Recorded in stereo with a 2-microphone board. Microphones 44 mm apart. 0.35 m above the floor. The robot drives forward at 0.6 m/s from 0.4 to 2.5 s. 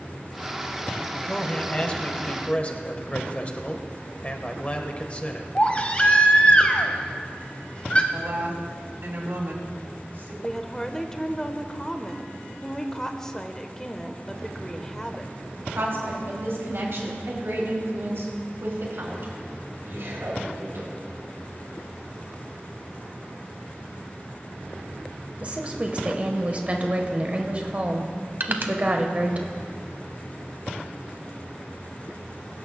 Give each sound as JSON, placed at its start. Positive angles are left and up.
{"t": 1.1, "sound": "a man speaking", "side_deg": 20, "distance_m": 1.6}
{"t": 5.5, "sound": "a baby crying", "side_deg": 35, "distance_m": 1.3}
{"t": 8.1, "sound": "a woman speaking", "side_deg": -60, "distance_m": 3.0}
{"t": 10.4, "sound": "a woman speaking", "side_deg": 15, "distance_m": 0.8}
{"t": 15.6, "sound": "a woman speaking", "side_deg": -65, "distance_m": 4.0}
{"t": 19.8, "sound": "a man speaking", "side_deg": -75, "distance_m": 4.5}
{"t": 25.4, "sound": "a woman speaking", "side_deg": -35, "distance_m": 1.1}
{"t": 28.4, "sound": "crushing", "side_deg": -50, "distance_m": 1.0}